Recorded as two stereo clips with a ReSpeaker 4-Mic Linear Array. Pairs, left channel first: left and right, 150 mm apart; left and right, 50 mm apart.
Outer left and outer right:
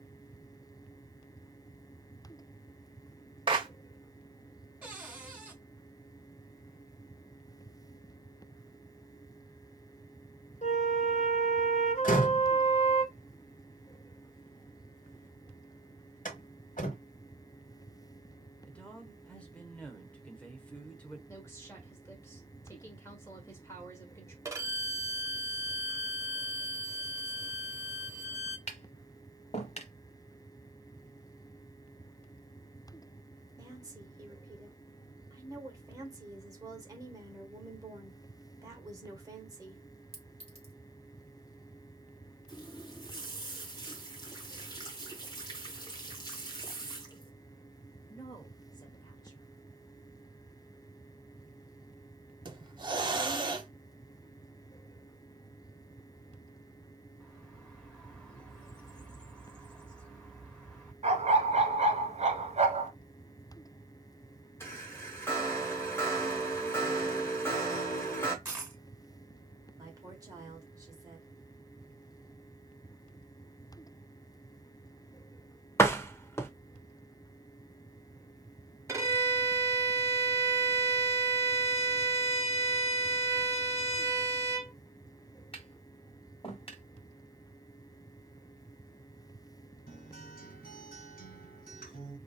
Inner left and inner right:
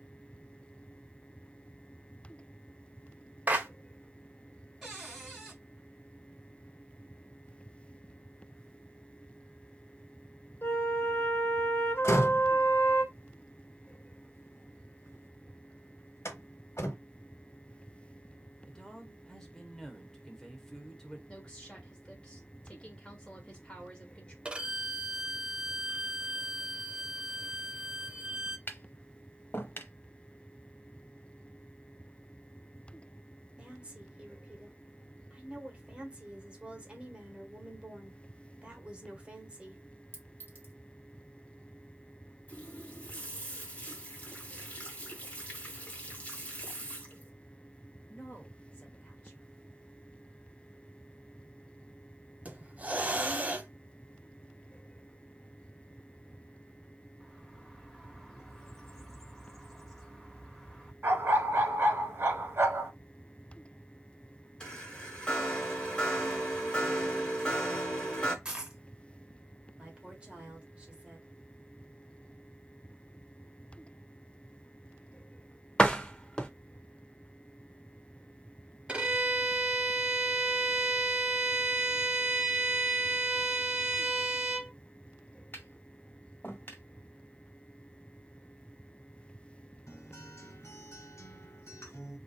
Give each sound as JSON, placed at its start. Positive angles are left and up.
{"t": 3.5, "sound": "a clap", "side_deg": -35, "distance_m": 0.9}
{"t": 4.8, "sound": "a cupboard door", "side_deg": -10, "distance_m": 1.5}
{"t": 10.6, "sound": "a flute", "side_deg": 55, "distance_m": 1.1}
{"t": 12.0, "sound": "a door slam", "side_deg": 60, "distance_m": 1.2}
{"t": 18.6, "sound": "a man speaking", "side_deg": 10, "distance_m": 1.0}
{"t": 21.3, "sound": "a woman speaking", "side_deg": 20, "distance_m": 1.3}
{"t": 24.4, "sound": "a violin", "side_deg": -20, "distance_m": 0.6}
{"t": 28.7, "sound": "tapping", "side_deg": 50, "distance_m": 0.7}
{"t": 33.6, "sound": "a woman speaking", "side_deg": -25, "distance_m": 1.1}
{"t": 40.1, "sound": "a clink", "side_deg": 40, "distance_m": 1.3}
{"t": 42.5, "sound": "a running tap", "side_deg": 30, "distance_m": 1.2}
{"t": 48.1, "sound": "a woman speaking", "side_deg": 25, "distance_m": 1.3}
{"t": 52.5, "sound": "a hiss", "side_deg": -30, "distance_m": 0.8}
{"t": 57.2, "sound": "a bird", "side_deg": 5, "distance_m": 1.3}
{"t": 61.0, "sound": "a dog barking", "side_deg": -45, "distance_m": 1.1}
{"t": 64.6, "sound": "a chime", "side_deg": 15, "distance_m": 1.4}
{"t": 68.5, "sound": "a dropped coin", "side_deg": -15, "distance_m": 1.5}
{"t": 69.8, "sound": "a woman speaking", "side_deg": -25, "distance_m": 1.4}
{"t": 75.8, "sound": "a door slam", "side_deg": 15, "distance_m": 0.6}
{"t": 78.9, "sound": "a violin", "side_deg": -20, "distance_m": 0.7}
{"t": 85.5, "sound": "tapping", "side_deg": 40, "distance_m": 1.5}
{"t": 89.9, "sound": "a guitar", "side_deg": 75, "distance_m": 1.5}